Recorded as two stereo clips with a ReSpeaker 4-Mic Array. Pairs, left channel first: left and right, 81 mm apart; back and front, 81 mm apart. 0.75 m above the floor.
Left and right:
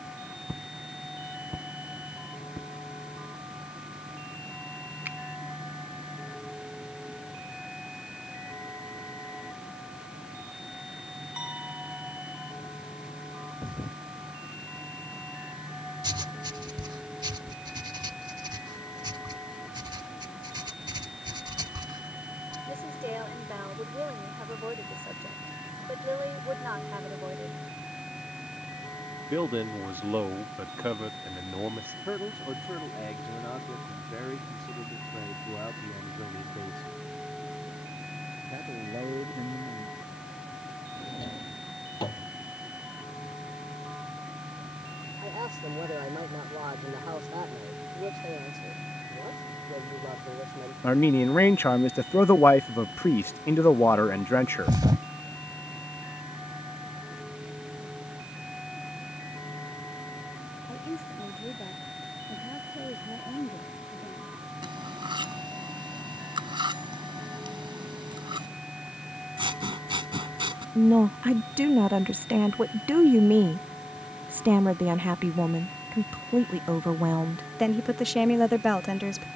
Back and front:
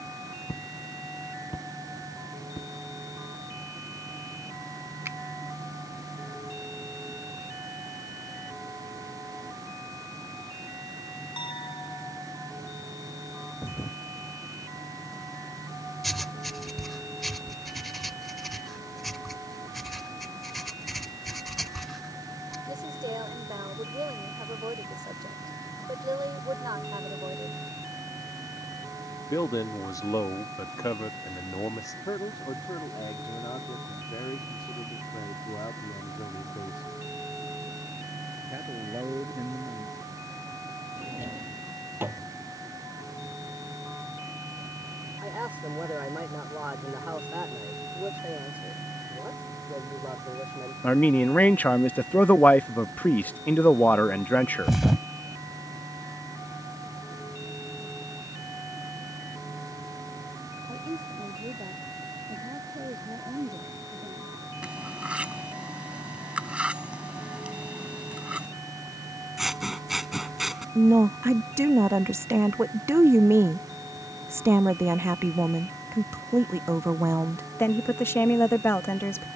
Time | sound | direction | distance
0.5 | footsteps | 175° right | ?
5.0 | a finger snap | 40° right | ?
11.4 | a clink | 170° right | ?
13.6 | a thud | 120° left | ?
16.0 | writing | 90° right | ?
22.7 | a woman speaking | 30° right | ?
29.3 | a man speaking | 150° right | ?
32.0 | a man speaking | 170° left | ?
38.5 | a man speaking | 55° right | ?
41.0 | a drawer | 60° left | ?
45.2 | a man speaking | 70° right | ?
50.8 | a man speaking | 125° left | ?
54.6 | a thud | 85° right | ?
60.7 | a woman speaking | 35° left | ?
64.6 | cutlery clinking | 75° right | ?
69.4 | scissors | 85° right | ?
70.8 | a woman speaking | 35° right | ?
77.6 | a woman speaking | 175° right | ?